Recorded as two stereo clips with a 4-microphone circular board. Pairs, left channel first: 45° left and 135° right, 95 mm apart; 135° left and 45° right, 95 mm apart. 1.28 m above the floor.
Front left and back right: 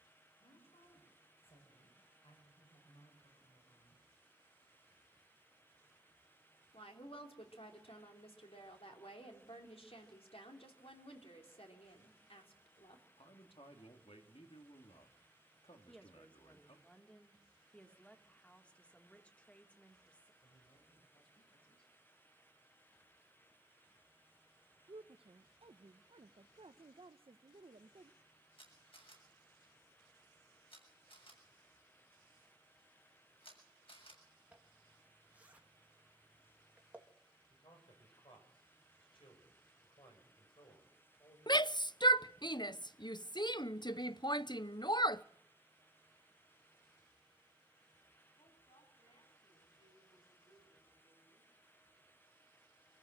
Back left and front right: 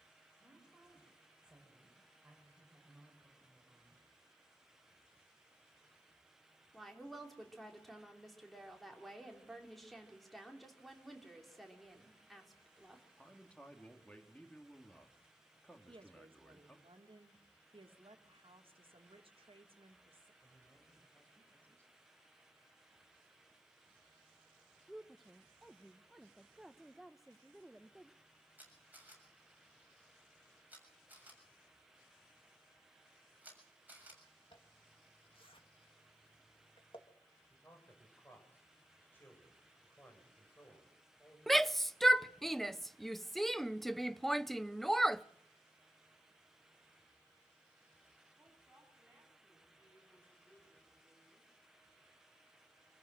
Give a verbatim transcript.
One time, suddenly, I want to have my Pokemon. Why, who else would try to turn on Mister Darrell that way and burn his shanties down just when winter is setting in? Asked Fluff. Time and tide won't wait, neither will love. Come, Mister Magdalene, come. In London, he has let the house to some rich tradesman for Jupiter, every one of the goddamn goddesses, little and big. Mister Penis, you seem to be pointing north.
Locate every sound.
0.4 s a woman speaking: 35° left, 5 m
6.7 s a woman speaking: 45° left, 3.5 m
13.2 s a man speaking: 60° left, 2.5 m
15.9 s a woman speaking: 30° right, 1.9 m
20.4 s a man speaking: 60° left, 5.5 m
24.9 s a woman speaking: 135° right, 0.7 m
28.6 s a camera shutter: 25° left, 7 m
34.5 s a zipper: 150° left, 2 m
37.5 s a man speaking: 70° left, 6.5 m
41.5 s a shout: 50° left, 0.6 m
48.4 s a woman speaking: 30° left, 9 m